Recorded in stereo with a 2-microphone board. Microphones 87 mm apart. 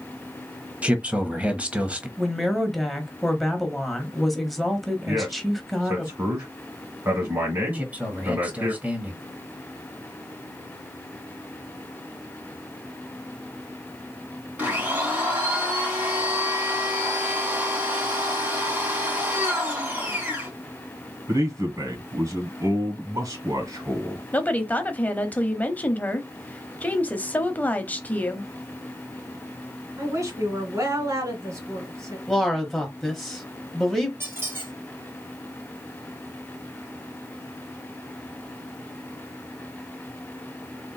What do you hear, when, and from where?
0.8 s a man speaking: 15° right (ahead or behind), 1.1 m
2.2 s a woman speaking: centre (ahead or behind), 1.3 m
5.1 s a man speaking: 30° right (ahead or behind), 1.9 m
7.7 s a man speaking: 15° right (ahead or behind), 1.3 m
14.6 s a blender: 20° right (ahead or behind), 2.5 m
21.3 s a man speaking: 40° right (ahead or behind), 2.5 m
24.3 s a woman speaking: 20° left (ahead or behind), 0.9 m
30.0 s a woman speaking: 40° right (ahead or behind), 2.5 m
32.3 s a man speaking: 5° left (ahead or behind), 1.2 m
34.2 s a squeak: 25° right (ahead or behind), 2.0 m